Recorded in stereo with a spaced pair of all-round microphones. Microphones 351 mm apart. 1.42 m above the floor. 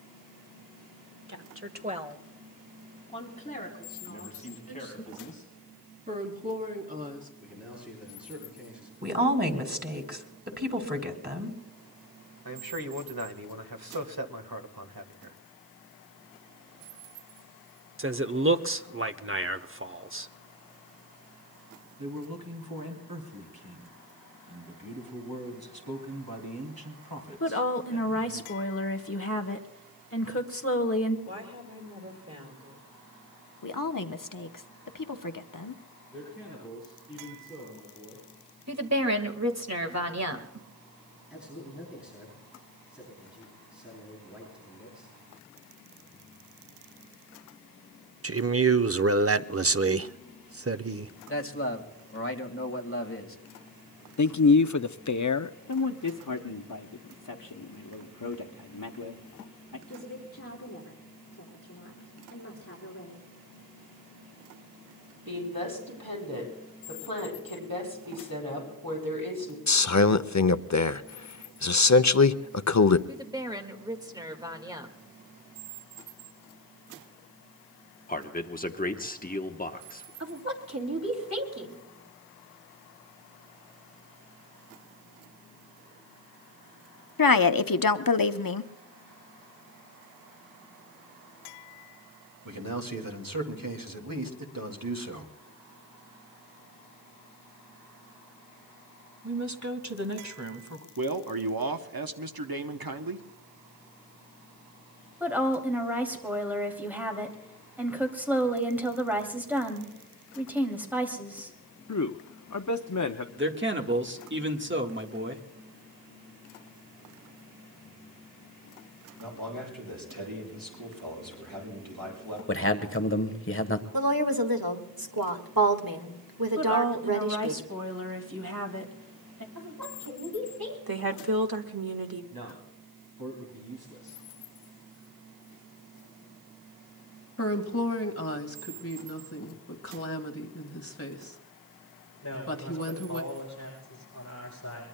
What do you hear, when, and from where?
1.3 s a woman speaking: 55° right (ahead or behind), 1.3 m; by 5.0 s 35° left (ahead or behind), 4.5 m
4.0 s a man speaking: 20° left (ahead or behind), 4 m
6.1 s a woman speaking: 25° right (ahead or behind), 3.5 m
7.4 s a man speaking: 5° right (ahead or behind), 9.5 m
9.0 s a woman speaking: 30° right (ahead or behind), 2 m
12.4 s a man speaking: 85° right, 1.6 m
18.0 s a man speaking: 35° right (ahead or behind), 0.8 m
22.0 s a man speaking: 90° right, 3 m
27.4 s a woman speaking: 40° left (ahead or behind), 1.1 m
31.3 s a woman speaking: 45° right (ahead or behind), 4.5 m
33.6 s a woman speaking: 65° left (ahead or behind), 0.9 m
36.1 s a man speaking: centre (ahead or behind), 10 m
38.7 s a woman speaking: 50° right (ahead or behind), 1.7 m
41.3 s a man speaking: 5° right (ahead or behind), 8 m
48.2 s a man speaking: 40° right (ahead or behind), 0.6 m
51.3 s a man speaking: 35° left (ahead or behind), 1.7 m
54.2 s a man speaking: 55° left (ahead or behind), 0.5 m
55.7 s a man speaking: 85° left, 0.9 m
59.9 s a woman speaking: 40° left (ahead or behind), 4 m
65.2 s a woman speaking: 80° right, 9 m
69.7 s a man speaking: 50° left (ahead or behind), 0.6 m
73.1 s a woman speaking: 10° right (ahead or behind), 1.8 m
78.1 s a man speaking: 25° left (ahead or behind), 1.0 m
80.2 s a woman speaking: 45° right (ahead or behind), 3 m
87.2 s a woman speaking: 70° left (ahead or behind), 0.7 m
92.5 s a man speaking: 70° right (ahead or behind), 2 m
99.2 s a woman speaking: 50° right (ahead or behind), 1.6 m
101.0 s a man speaking: 85° right, 0.8 m
105.2 s a woman speaking: 5° right (ahead or behind), 2.5 m
111.9 s a man speaking: 55° left (ahead or behind), 0.6 m
113.4 s a man speaking: 35° right (ahead or behind), 1.4 m
119.2 s a man speaking: 80° right, 7 m
122.5 s a man speaking: 35° left (ahead or behind), 1.2 m
123.9 s a woman speaking: 80° right, 1.7 m
126.5 s a woman speaking: 65° right (ahead or behind), 2 m
129.6 s a woman speaking: 85° right, 9 m
130.9 s a woman speaking: 85° right, 1.5 m
132.3 s a man speaking: 75° right (ahead or behind), 2.5 m
137.4 s a woman speaking: 40° left (ahead or behind), 1.8 m
142.2 s a man speaking: 55° left (ahead or behind), 8.5 m